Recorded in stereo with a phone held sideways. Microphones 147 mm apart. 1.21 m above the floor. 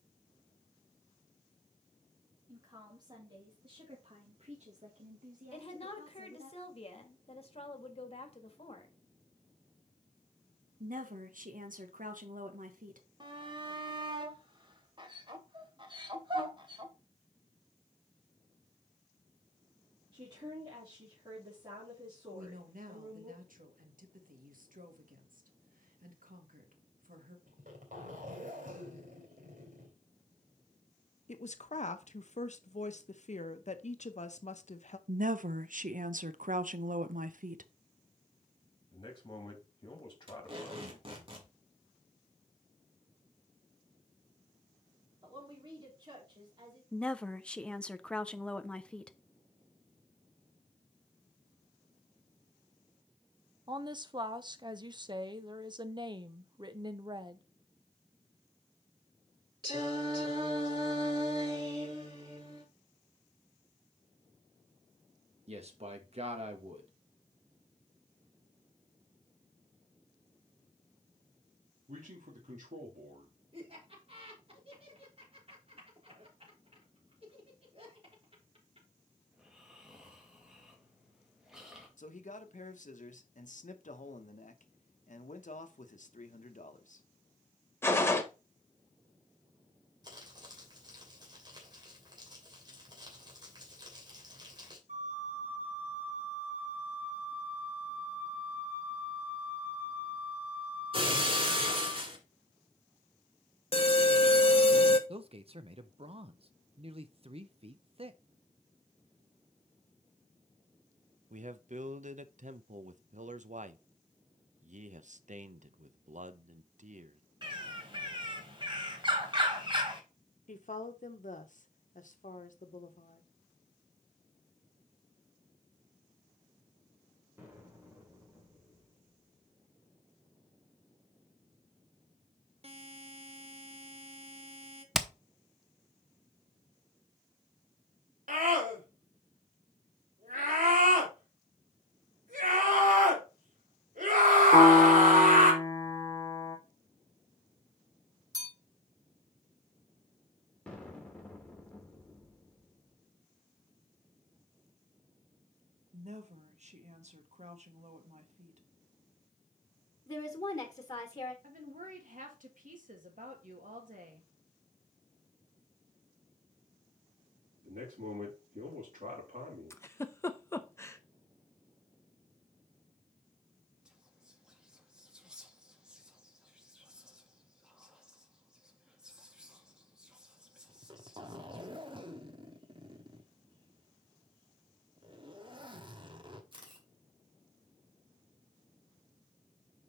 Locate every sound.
2.5 s a woman speaking: 25° right (ahead or behind), 2.5 m; by 6.5 s 70° right (ahead or behind), 1.6 m
5.5 s a woman speaking: 45° left (ahead or behind), 1.5 m
10.8 s a woman speaking: 80° right, 1.2 m
13.2 s a shout: 35° right (ahead or behind), 1.5 m
20.1 s a woman speaking: 35° right (ahead or behind), 3 m
22.3 s a woman speaking: 80° right, 1.4 m
27.5 s a zipper: 70° right (ahead or behind), 2.5 m
31.3 s a woman speaking: 60° left (ahead or behind), 0.8 m
35.1 s a woman speaking: 70° right (ahead or behind), 0.6 m
38.9 s a man speaking: 35° left (ahead or behind), 2 m
40.3 s tape being pulled: 40° right (ahead or behind), 2.5 m
45.2 s a woman speaking: 35° right (ahead or behind), 3.5 m
46.9 s a woman speaking: 5° left (ahead or behind), 0.6 m
53.7 s a woman speaking: 35° right (ahead or behind), 0.7 m
59.6 s singing: 35° right (ahead or behind), 4.5 m
65.5 s a man speaking: 50° right (ahead or behind), 1.5 m
71.9 s a man speaking: 65° right (ahead or behind), 2 m
73.5 s laughter: 45° right (ahead or behind), 4 m
79.3 s snoring: 5° right (ahead or behind), 2 m
82.0 s a man speaking: 65° left (ahead or behind), 0.9 m
87.8 s a gunshot: 20° left (ahead or behind), 1.1 m
90.0 s crumpling: 30° right (ahead or behind), 2.5 m
94.9 s a flute: 70° right (ahead or behind), 3.5 m
100.9 s breaking glass: 40° right (ahead or behind), 1.8 m
103.7 s an alarm: 45° left (ahead or behind), 0.8 m
105.1 s a man speaking: 45° right (ahead or behind), 0.5 m
111.3 s a man speaking: 65° right (ahead or behind), 0.6 m
117.4 s a bird: 35° right (ahead or behind), 1.7 m
120.5 s a woman speaking: 65° left (ahead or behind), 1.0 m
127.4 s an explosion: 20° right (ahead or behind), 3 m
132.6 s a buzzer: 45° right (ahead or behind), 0.7 m
134.9 s hammering: centre (ahead or behind), 0.7 m
138.3 s a scream: 75° right (ahead or behind), 3 m
144.5 s a piano: 20° left (ahead or behind), 2 m
148.3 s a bell: 30° right (ahead or behind), 5 m
150.7 s an explosion: 5° left (ahead or behind), 2.0 m
155.9 s a woman speaking: 55° right (ahead or behind), 1.2 m
160.1 s a woman speaking: 30° left (ahead or behind), 1.4 m
161.4 s a woman speaking: 70° right (ahead or behind), 2 m
167.6 s a man speaking: 80° right, 3 m
169.7 s a giggle: 20° left (ahead or behind), 0.7 m
173.8 s whispering: 5° right (ahead or behind), 1.6 m
180.7 s a zipper: 35° right (ahead or behind), 0.8 m
186.5 s a camera shutter: 35° right (ahead or behind), 2.5 m